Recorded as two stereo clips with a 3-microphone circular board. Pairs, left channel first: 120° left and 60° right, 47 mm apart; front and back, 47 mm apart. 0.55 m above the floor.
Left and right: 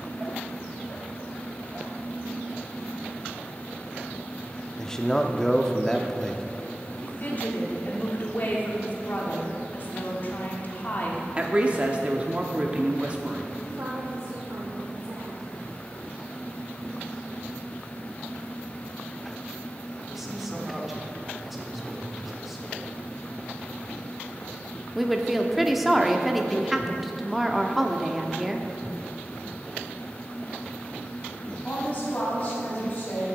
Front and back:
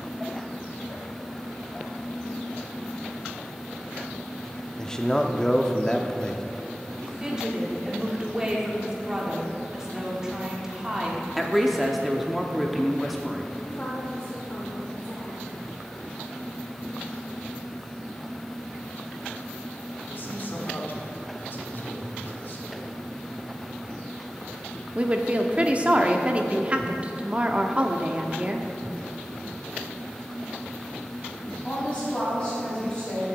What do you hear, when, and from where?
4.8 s a man speaking: 60° left, 0.6 m
7.0 s a woman speaking: 115° left, 1.5 m
11.4 s a woman speaking: 95° right, 0.7 m
13.7 s a woman speaking: 60° right, 1.3 m
20.1 s a man speaking: 25° left, 1.8 m
24.9 s a woman speaking: 145° right, 0.8 m
31.6 s a woman speaking: 65° left, 3.5 m